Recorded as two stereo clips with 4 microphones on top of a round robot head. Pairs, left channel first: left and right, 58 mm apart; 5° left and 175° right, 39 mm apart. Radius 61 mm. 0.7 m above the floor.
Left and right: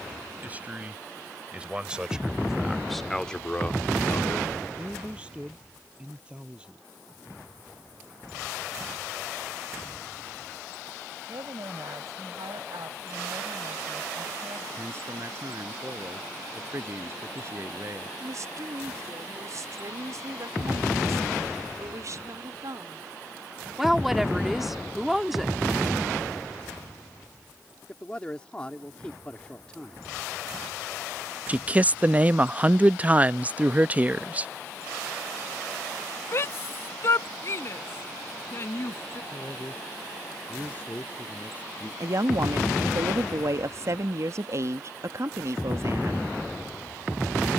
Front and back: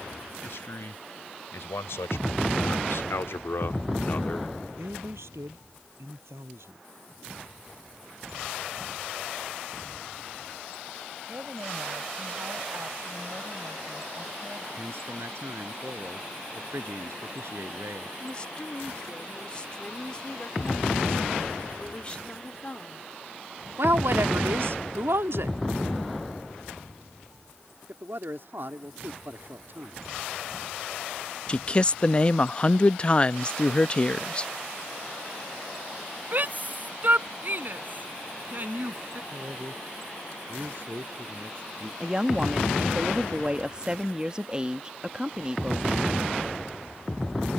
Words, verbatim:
History is one such group. Algebra, another. Where they stood in thousands. Hence the maximum forward, the Phrygians propitiate Rhea. Mister Winfield strangely recommends that we should not have gone. Well, whatever it is, who owns it? If the weather is hot, it will take but a short time. She kissed the name a hundred times through her tears. Mister Penis! Can you fit over? A young woman with a little boy of seven years of age accompanied Rosanna.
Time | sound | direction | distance
0.4 | a man speaking | 25° right | ?
4.7 | a man speaking | 165° right | ?
11.3 | a woman speaking | 130° right | ?
14.8 | a man speaking | 140° right | ?
18.2 | a woman speaking | 60° right | ?
23.8 | a woman speaking | 175° right | ?
27.9 | a man speaking | 165° left | ?
31.5 | a man speaking | 40° right | ?
36.3 | a shout | 145° left | ?
39.3 | a man speaking | 155° left | ?
42.0 | a woman speaking | 110° right | ?